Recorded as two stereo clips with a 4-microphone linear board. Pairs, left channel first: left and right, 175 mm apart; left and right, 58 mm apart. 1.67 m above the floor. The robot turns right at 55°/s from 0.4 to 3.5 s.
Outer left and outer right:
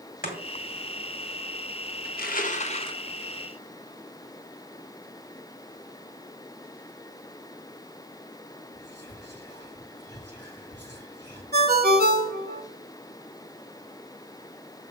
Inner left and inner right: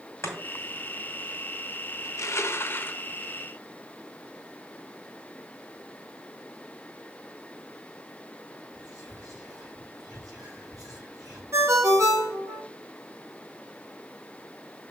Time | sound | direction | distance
0.2 | chopping | 50° left (ahead or behind) | 2.5 m
2.0 | crushing | 100° left | 0.7 m
8.7 | whispering | 80° right | 2.5 m
11.5 | a ringtone | 60° right (ahead or behind) | 1.3 m